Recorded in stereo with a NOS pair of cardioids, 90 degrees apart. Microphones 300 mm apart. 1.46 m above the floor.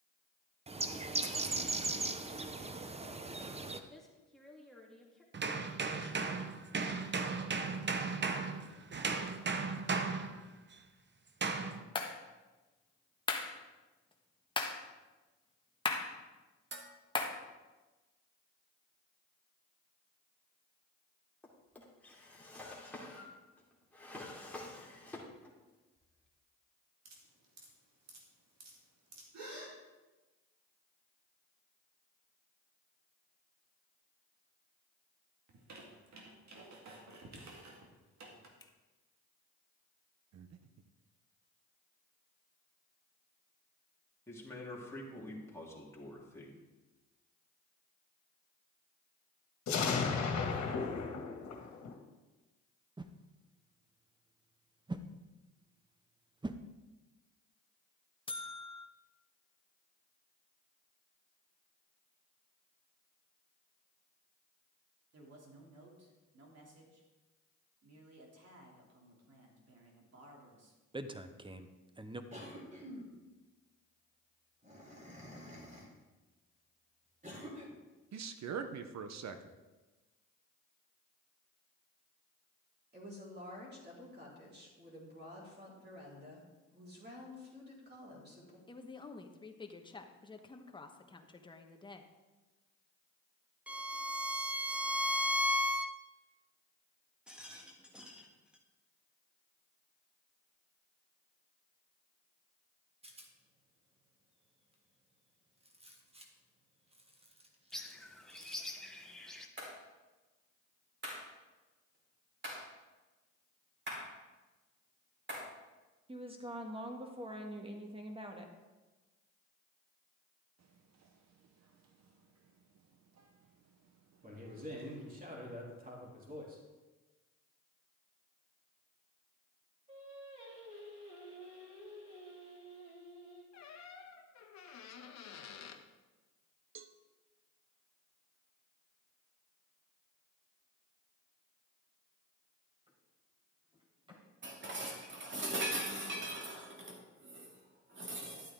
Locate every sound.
0.7 s a bird: 20° right, 0.7 m
3.9 s a woman speaking: straight ahead, 2 m
5.3 s hammering: 35° right, 0.9 m
11.9 s a clap: 15° left, 1.4 m
16.7 s dishes clattering: 40° right, 1.5 m
21.4 s a drawer: 5° left, 2.5 m
27.1 s dripping: 65° right, 2.5 m
29.3 s a gasp: 65° right, 6 m
35.5 s a squeak: 65° right, 2 m
38.6 s a finger snap: 15° left, 1.0 m
40.3 s breathing: 60° right, 0.7 m
44.3 s a man speaking: 10° left, 3.5 m
49.7 s an explosion: 65° left, 1.9 m
53.0 s a whoosh: 15° right, 0.6 m
58.3 s a buzzer: 20° left, 1.1 m
65.1 s a man speaking: 55° right, 3 m
70.9 s a man speaking: 15° right, 0.9 m
72.3 s a cough: 25° right, 3.5 m
78.1 s a man speaking: 65° right, 0.9 m
82.9 s a woman speaking: 35° right, 4.5 m
88.7 s a woman speaking: 15° left, 1.2 m
93.7 s a violin: 5° right, 0.5 m
97.3 s a rattle: 5° right, 1.6 m
103.0 s a rattle: 20° right, 1.6 m
107.7 s a bird: straight ahead, 1.2 m
109.6 s a clap: 40° right, 4.5 m
116.1 s a woman speaking: 20° right, 1.8 m
120.6 s whispering: 60° right, 0.9 m
124.2 s a man speaking: 30° right, 3.5 m
129.9 s singing: 25° right, 4 m
133.5 s a squeak: 65° left, 1.1 m
136.8 s a cowbell: 45° right, 0.7 m
142.9 s a drawer: 15° right, 3.5 m
144.4 s dishes clattering: 40° right, 2 m